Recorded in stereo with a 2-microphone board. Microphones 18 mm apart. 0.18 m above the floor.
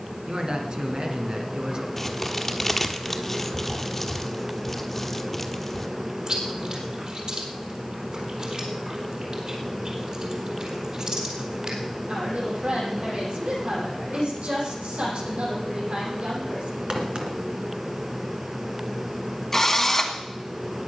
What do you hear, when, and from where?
0.3 s a man speaking: 50° right (ahead or behind), 2.5 m
2.0 s a crack: 15° left (ahead or behind), 1.3 m
6.3 s chewing: 40° right (ahead or behind), 4 m
12.1 s a woman speaking: 75° right (ahead or behind), 7 m
16.9 s a crack: 50° right (ahead or behind), 2.5 m
19.5 s a drill: 15° left (ahead or behind), 1.5 m